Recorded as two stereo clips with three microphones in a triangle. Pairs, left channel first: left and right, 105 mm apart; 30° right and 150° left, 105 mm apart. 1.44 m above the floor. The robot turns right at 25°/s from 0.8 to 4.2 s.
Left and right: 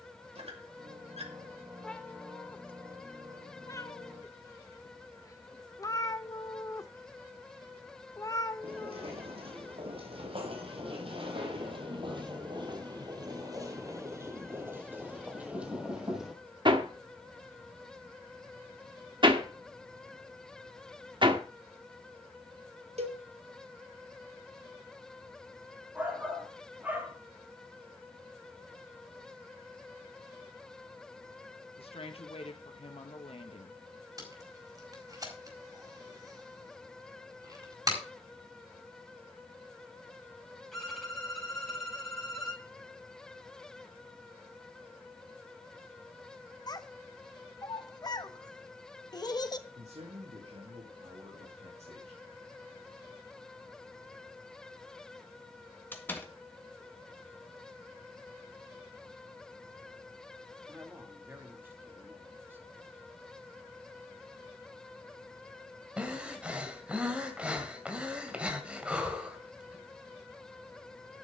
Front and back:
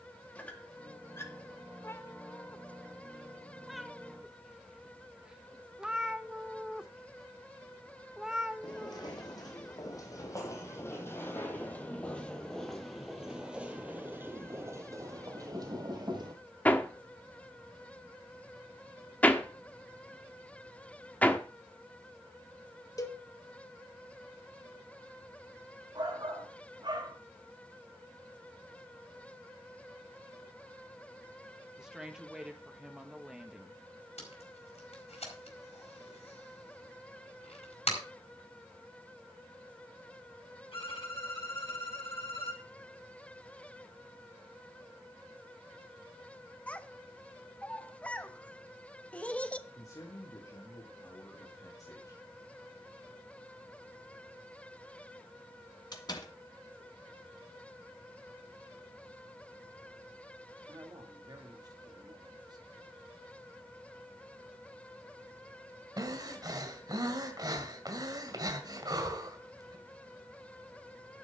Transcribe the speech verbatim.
The stranger waited for him on the landing. Considering the jungle power of taxation. I long very much for the more of yourself.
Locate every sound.
0.3 s a squeak: 105° right, 2 m; by 1.6 s 85° right, 2 m
1.8 s a cat meowing: 15° left, 0.7 m; by 9.2 s 75° left, 0.7 m
8.6 s footsteps: 75° right, 3.5 m; by 16.3 s 175° right, 2.5 m
15.3 s knocking: 145° right, 8 m
16.6 s hammering: 100° right, 1.3 m
23.0 s a cowbell: 85° right, 1.4 m
25.9 s a shout: 165° right, 3.5 m
31.8 s a woman speaking: 65° left, 2.0 m
34.2 s tape being pulled: 35° right, 4.5 m
40.7 s a violin: 5° left, 4 m
46.7 s a child speaking: 45° left, 1.1 m
49.8 s a man speaking: 85° right, 3 m
55.9 s a door slam: 20° left, 1.7 m
60.7 s a man speaking: 160° right, 3 m
66.0 s breathing: 165° right, 1.9 m